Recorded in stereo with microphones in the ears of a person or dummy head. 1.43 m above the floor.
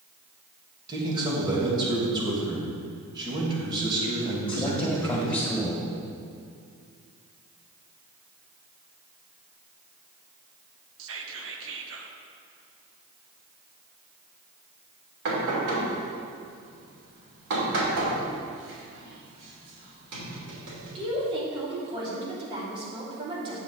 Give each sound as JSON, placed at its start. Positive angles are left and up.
{"t": 0.9, "sound": "a man speaking", "side_deg": -20, "distance_m": 2.0}
{"t": 4.5, "sound": "a man speaking", "side_deg": 10, "distance_m": 1.7}
{"t": 11.0, "sound": "whispering", "side_deg": -75, "distance_m": 1.1}
{"t": 15.2, "sound": "knocking", "side_deg": -75, "distance_m": 2.5}
{"t": 20.9, "sound": "a woman speaking", "side_deg": -25, "distance_m": 2.5}